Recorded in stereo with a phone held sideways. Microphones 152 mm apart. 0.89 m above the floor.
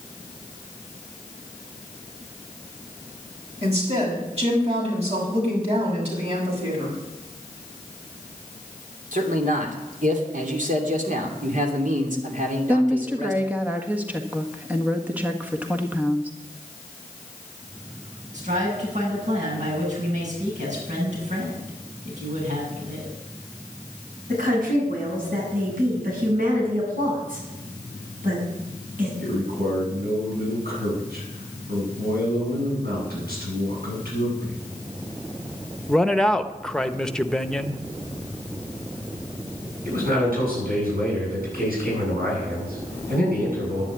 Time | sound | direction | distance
3.6 | a woman speaking | 40° right (ahead or behind) | 6.5 m
9.1 | a man speaking | 60° right (ahead or behind) | 3 m
12.7 | a woman speaking | 10° right (ahead or behind) | 1.5 m
18.3 | a man speaking | 55° right (ahead or behind) | 9 m
24.3 | a woman speaking | 70° right (ahead or behind) | 7.5 m
29.2 | a man speaking | 85° right | 8.5 m
35.9 | a man speaking | 5° left (ahead or behind) | 0.8 m
39.9 | a man speaking | 75° right (ahead or behind) | 10 m